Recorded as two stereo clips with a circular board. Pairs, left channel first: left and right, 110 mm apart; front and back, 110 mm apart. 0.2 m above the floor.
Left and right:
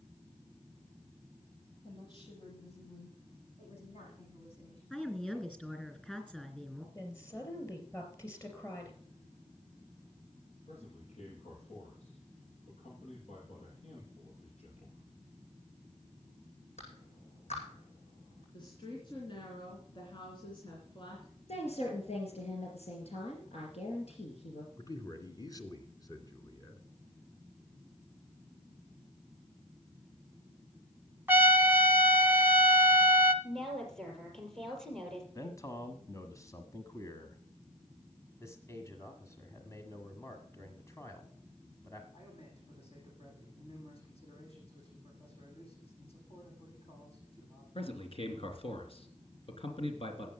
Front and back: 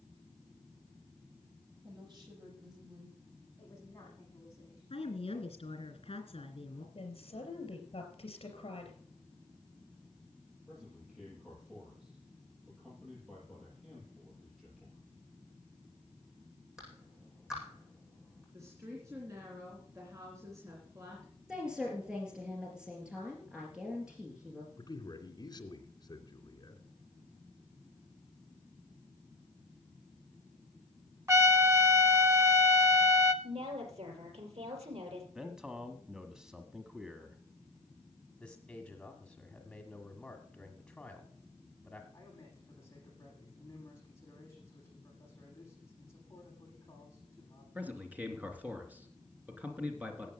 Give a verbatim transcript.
And they'll shiver visibly. It was not a hallucination. I am the youngest daughter of Cat's-Eye the Immortal. Then suddenly Baptista cried. Presently Katie Carthoris, accompanied by but a handful of his gentlemen. The streets are narrow, the houses have flat. Saying certain things to him at the same time, I guarantee he will... Would be ready easily, said Juliet. No observer can fail to notice... Then Tom noticed something queer. This aged officer had made no remark during the trial, but after... I omit, for the sake of brevity, the numerous considerations which the professor adduces in support of what he calls to Bob. Presently came Carthoris, accompanied by but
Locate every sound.
1.8 s a woman speaking: 130° left, 8.5 m
3.6 s a woman speaking: 60° left, 9.5 m
4.9 s a woman speaking: 10° left, 3 m
7.0 s a woman speaking: 30° left, 4 m
10.7 s a man speaking: 95° left, 7.5 m
16.8 s a clap: 95° left, 8 m
18.5 s a woman speaking: 125° left, 3 m
21.5 s a woman speaking: 100° left, 3.5 m
24.8 s a man speaking: 45° left, 2 m
31.3 s a trumpet: 145° right, 1.0 m
33.4 s a woman speaking: 175° left, 4.5 m
35.4 s a man speaking: 105° left, 1.1 m
38.4 s a man speaking: 70° left, 1.6 m
42.1 s a man speaking: 65° left, 10 m
47.8 s a man speaking: 105° left, 2.5 m